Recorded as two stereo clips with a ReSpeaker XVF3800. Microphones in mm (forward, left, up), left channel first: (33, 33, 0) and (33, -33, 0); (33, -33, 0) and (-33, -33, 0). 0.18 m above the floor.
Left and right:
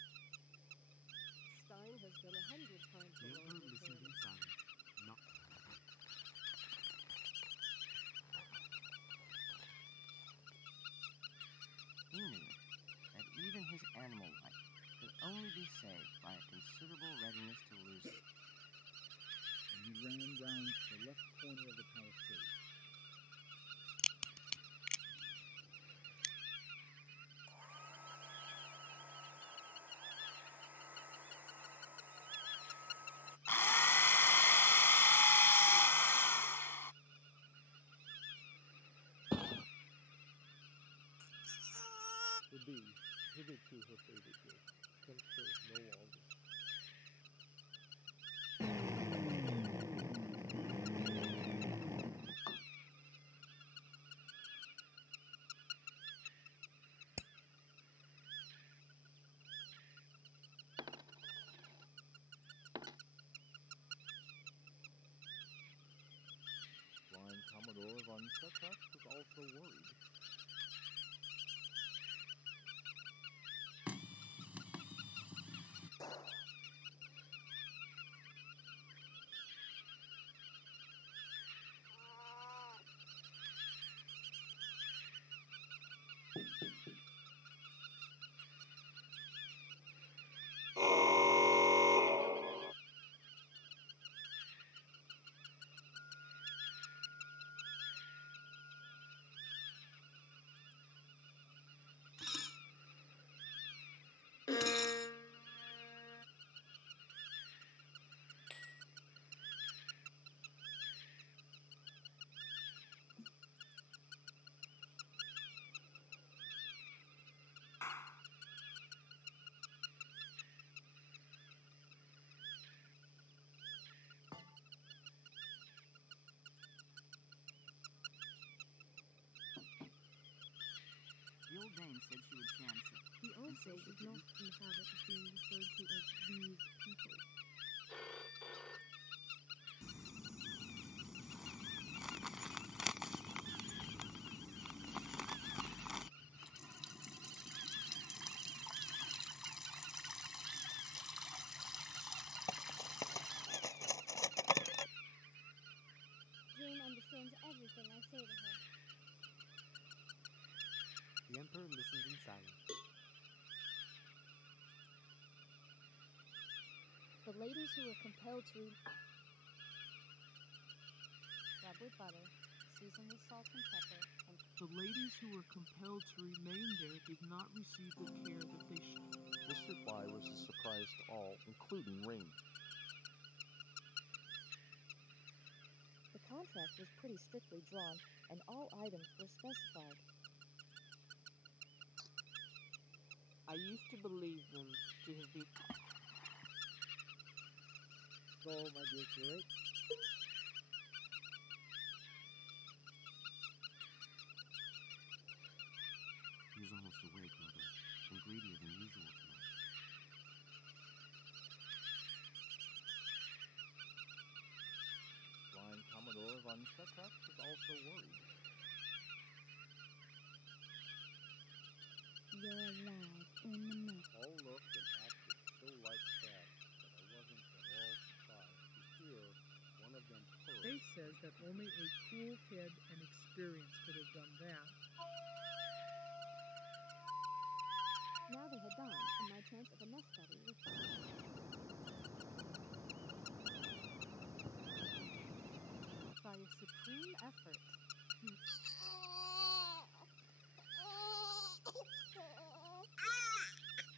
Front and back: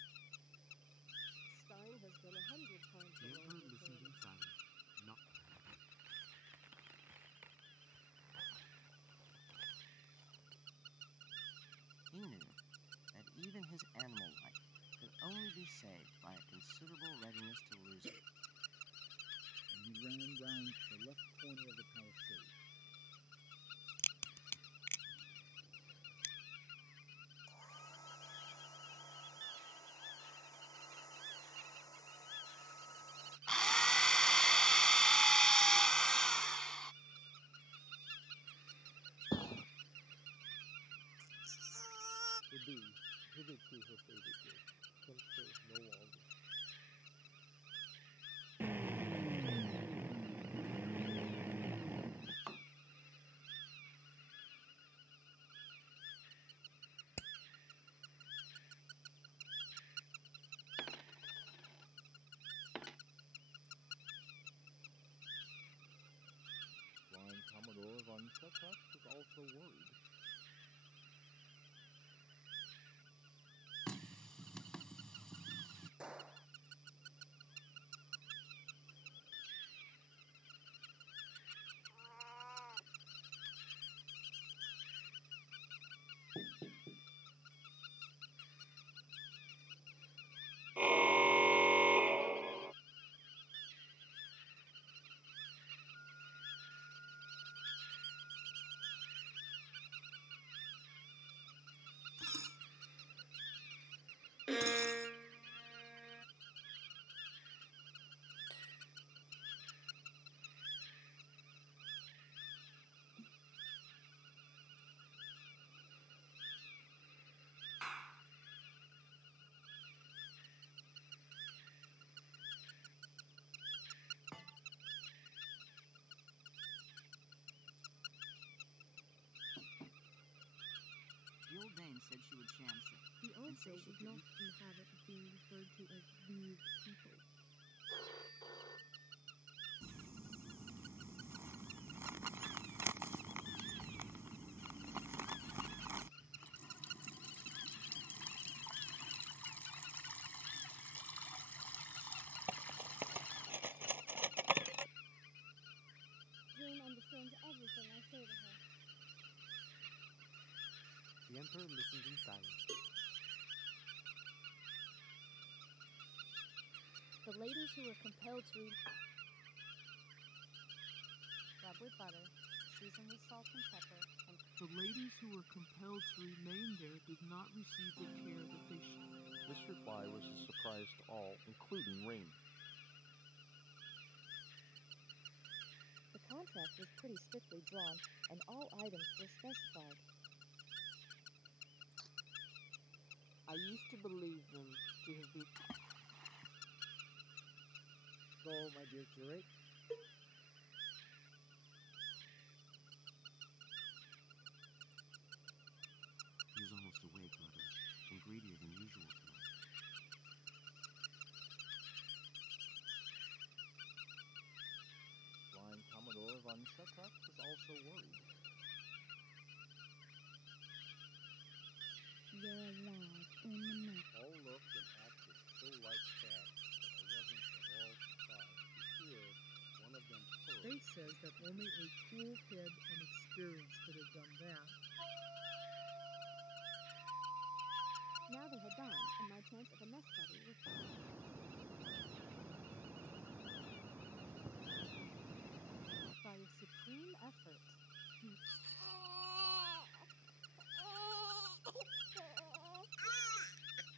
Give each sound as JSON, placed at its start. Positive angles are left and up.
{"t": 1.5, "sound": "a woman speaking", "azimuth_deg": 35}
{"t": 3.2, "sound": "a man speaking", "azimuth_deg": 110}
{"t": 5.3, "sound": "a crack", "azimuth_deg": 120}
{"t": 12.1, "sound": "a man speaking", "azimuth_deg": 85}
{"t": 18.0, "sound": "a gasp", "azimuth_deg": -110}
{"t": 19.7, "sound": "a man speaking", "azimuth_deg": -40}
{"t": 24.0, "sound": "a crack", "azimuth_deg": 20}
{"t": 27.5, "sound": "a hair dryer", "azimuth_deg": -25}
{"t": 33.5, "sound": "a drill", "azimuth_deg": 75}
{"t": 39.3, "sound": "a thud", "azimuth_deg": -10}
{"t": 41.2, "sound": "a baby crying", "azimuth_deg": -140}
{"t": 42.5, "sound": "a man speaking", "azimuth_deg": -30}
{"t": 48.6, "sound": "a drill", "azimuth_deg": -125}
{"t": 52.5, "sound": "tapping", "azimuth_deg": 95}
{"t": 57.2, "sound": "hammering", "azimuth_deg": -50}
{"t": 60.8, "sound": "a dropped coin", "azimuth_deg": -95}
{"t": 67.1, "sound": "a man speaking", "azimuth_deg": 165}
{"t": 73.9, "sound": "a running tap", "azimuth_deg": -65}
{"t": 76.0, "sound": "a gunshot", "azimuth_deg": 105}
{"t": 81.9, "sound": "a cat meowing", "azimuth_deg": 85}
{"t": 86.3, "sound": "knocking", "azimuth_deg": 95}
{"t": 90.8, "sound": "a car horn", "azimuth_deg": -115}
{"t": 95.9, "sound": "a flute", "azimuth_deg": 50}
{"t": 102.2, "sound": "dishes clattering", "azimuth_deg": -175}
{"t": 104.5, "sound": "a violin", "azimuth_deg": 90}
{"t": 108.5, "sound": "a bell", "azimuth_deg": 10}
{"t": 113.2, "sound": "a snare drum", "azimuth_deg": -10}
{"t": 117.8, "sound": "a clap", "azimuth_deg": 95}
{"t": 124.3, "sound": "a thud", "azimuth_deg": -90}
{"t": 129.6, "sound": "tapping", "azimuth_deg": 10}
{"t": 131.5, "sound": "a man speaking", "azimuth_deg": 110}
{"t": 133.2, "sound": "a woman speaking", "azimuth_deg": 115}
{"t": 137.9, "sound": "a phone ringing", "azimuth_deg": 10}
{"t": 139.8, "sound": "crumpling", "azimuth_deg": -170}
{"t": 146.2, "sound": "a running tap", "azimuth_deg": -15}
{"t": 152.5, "sound": "cutlery clinking", "azimuth_deg": 120}
{"t": 156.5, "sound": "a woman speaking", "azimuth_deg": 180}
{"t": 161.3, "sound": "a man speaking", "azimuth_deg": 55}
{"t": 162.7, "sound": "a cowbell", "azimuth_deg": -160}
{"t": 167.3, "sound": "a woman speaking", "azimuth_deg": 105}
{"t": 168.8, "sound": "a piano", "azimuth_deg": 55}
{"t": 171.6, "sound": "a woman speaking", "azimuth_deg": -85}
{"t": 174.6, "sound": "a woman speaking", "azimuth_deg": -45}
{"t": 178.0, "sound": "a piano", "azimuth_deg": 125}
{"t": 179.5, "sound": "a man speaking", "azimuth_deg": 60}
{"t": 186.1, "sound": "a woman speaking", "azimuth_deg": -135}
{"t": 192.0, "sound": "cutlery clinking", "azimuth_deg": -85}
{"t": 193.5, "sound": "a woman speaking", "azimuth_deg": -35}
{"t": 195.6, "sound": "a splash", "azimuth_deg": 75}
{"t": 198.4, "sound": "a man speaking", "azimuth_deg": 85}
{"t": 199.9, "sound": "a cowbell", "azimuth_deg": -90}
{"t": 206.6, "sound": "a man speaking", "azimuth_deg": 65}
{"t": 215.5, "sound": "a man speaking", "azimuth_deg": 150}
{"t": 222.3, "sound": "a woman speaking", "azimuth_deg": 165}
{"t": 224.1, "sound": "a man speaking", "azimuth_deg": 30}
{"t": 230.6, "sound": "a woman speaking", "azimuth_deg": -160}
{"t": 235.0, "sound": "a flute", "azimuth_deg": 170}
{"t": 238.3, "sound": "a woman speaking", "azimuth_deg": -90}
{"t": 240.7, "sound": "a hiss", "azimuth_deg": -125}
{"t": 246.2, "sound": "a woman speaking", "azimuth_deg": -15}
{"t": 248.5, "sound": "a baby crying", "azimuth_deg": 120}
{"t": 253.0, "sound": "a baby crying", "azimuth_deg": 0}